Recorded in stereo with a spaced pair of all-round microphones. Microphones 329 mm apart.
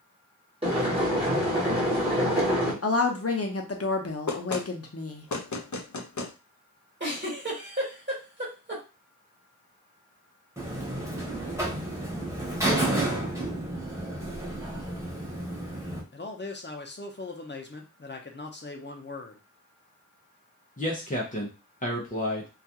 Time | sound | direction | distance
0.6 | boiling | 15° right (ahead or behind) | 1.2 m
2.8 | a woman speaking | 45° left (ahead or behind) | 0.6 m
4.3 | knocking | 60° left (ahead or behind) | 0.5 m
7.0 | a giggle | 35° right (ahead or behind) | 1.1 m
10.6 | a buzzer | 10° right (ahead or behind) | 0.8 m
16.1 | a man speaking | 35° left (ahead or behind) | 0.5 m
20.8 | a man speaking | 25° left (ahead or behind) | 0.5 m